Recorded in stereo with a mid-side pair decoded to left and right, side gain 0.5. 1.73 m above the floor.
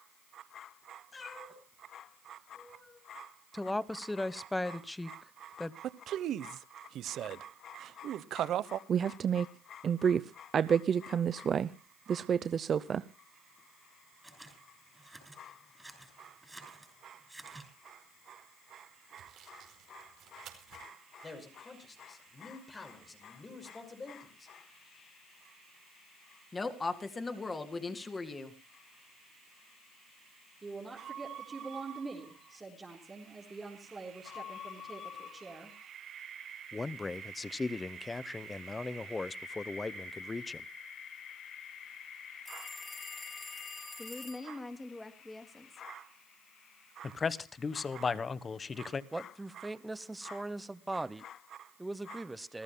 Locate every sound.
1.1 s a cat meowing: 30° left, 6.5 m; by 3.0 s 25° left, 4.5 m
3.5 s a woman speaking: 10° left, 1.0 m
5.8 s a man speaking: 60° right, 0.9 m
8.9 s a woman speaking: 45° right, 0.6 m
14.2 s scissors: 10° right, 6.5 m
19.2 s sawing: 65° right, 5 m
21.2 s a man speaking: 30° left, 6 m
26.5 s a woman speaking: 25° left, 2 m
30.6 s a woman speaking: 20° right, 4.5 m
36.7 s a man speaking: 20° left, 0.8 m
42.5 s a phone ringing: 20° left, 9 m
44.0 s a woman speaking: 15° left, 2.5 m
47.0 s a man speaking: 35° left, 1.2 m
49.1 s a man speaking: 10° right, 1.0 m